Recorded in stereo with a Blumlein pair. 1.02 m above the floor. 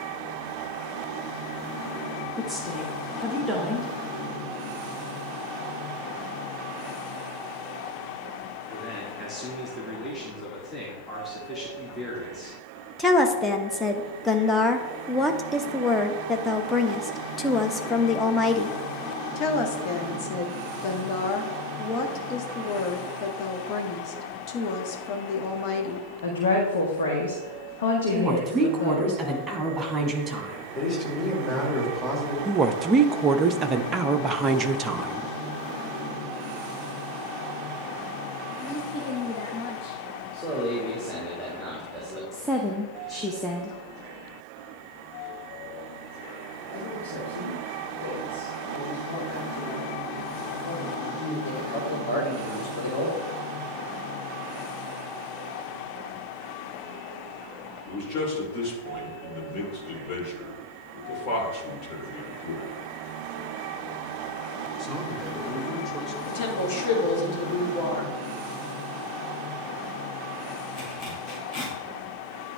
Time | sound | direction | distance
2.4 | a woman speaking | 5° right | 1.3 m
8.7 | a man speaking | 15° left | 1.4 m
13.0 | a woman speaking | 10° left | 0.9 m
19.4 | a woman speaking | 40° left | 1.1 m
26.2 | a woman speaking | 65° left | 1.0 m
28.1 | a woman speaking | 15° right | 2 m
30.8 | a man speaking | 30° left | 3 m
32.5 | a woman speaking | 20° right | 0.6 m
38.5 | a woman speaking | 40° left | 1.0 m
40.3 | a man speaking | straight ahead | 1.7 m
42.3 | a woman speaking | 5° left | 0.8 m
46.7 | a man speaking | 70° left | 2 m
51.5 | a man speaking | 50° left | 3 m
57.9 | a man speaking | 40° left | 2.5 m
64.8 | a man speaking | 15° left | 2.5 m
66.3 | a woman speaking | 45° left | 2.0 m
70.7 | a zipper | 30° left | 2 m